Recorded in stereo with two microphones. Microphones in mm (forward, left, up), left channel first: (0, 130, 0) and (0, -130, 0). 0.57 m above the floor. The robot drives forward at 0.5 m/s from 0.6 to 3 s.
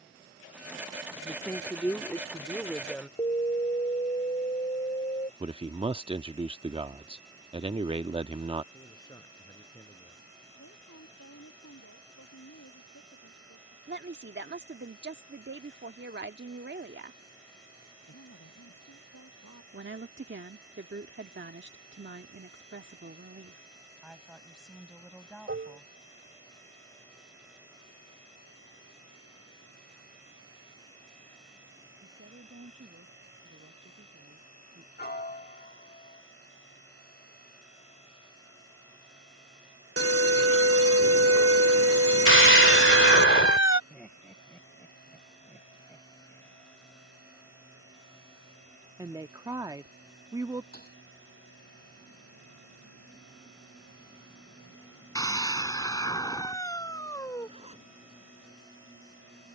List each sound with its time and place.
1.2 s a woman speaking: 10° left (ahead or behind); by 3.1 s 5° left (ahead or behind)
3.2 s an alarm: 20° left (ahead or behind)
5.4 s a man speaking: 20° right (ahead or behind)
8.7 s a man speaking: 15° left (ahead or behind)
10.6 s a woman speaking: 65° left (ahead or behind)
13.9 s a woman speaking: 45° right (ahead or behind)
18.1 s a woman speaking: 75° left (ahead or behind)
19.7 s a woman speaking: 45° right (ahead or behind)
24.0 s a woman speaking: centre (ahead or behind)
25.5 s dishes clattering: 50° right (ahead or behind)
32.0 s a woman speaking: 50° right (ahead or behind)
35.0 s a piano: 40° left (ahead or behind)
40.0 s an alarm: 60° right (ahead or behind)
42.3 s a scream: 50° left (ahead or behind)
43.9 s laughter: 5° left (ahead or behind)
49.0 s a woman speaking: 15° right (ahead or behind)
50.7 s a thud: 35° left (ahead or behind)
55.1 s a scream: 15° left (ahead or behind)
57.5 s a zipper: 25° right (ahead or behind)